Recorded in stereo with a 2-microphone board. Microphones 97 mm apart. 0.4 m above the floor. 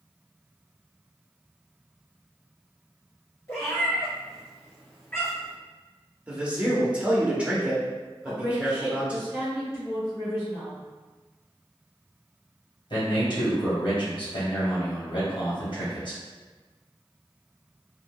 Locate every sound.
3.5 s a cat meowing: 20° left (ahead or behind), 1.5 m
6.3 s a man speaking: 10° right (ahead or behind), 0.8 m
8.2 s a woman speaking: 40° left (ahead or behind), 2.0 m
12.9 s a man speaking: 55° left (ahead or behind), 2.0 m